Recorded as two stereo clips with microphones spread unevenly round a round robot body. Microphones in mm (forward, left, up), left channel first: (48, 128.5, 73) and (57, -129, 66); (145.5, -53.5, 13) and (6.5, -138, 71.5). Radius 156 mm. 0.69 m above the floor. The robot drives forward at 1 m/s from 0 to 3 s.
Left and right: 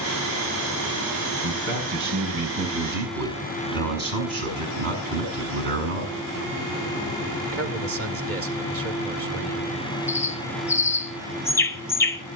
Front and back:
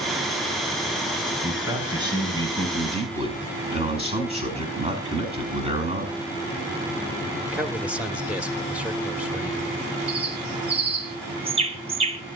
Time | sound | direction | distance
1.4 | a man speaking | 80° right | 5.5 m
7.5 | a man speaking | 60° right | 1.7 m
10.1 | a bird | 160° left | 1.0 m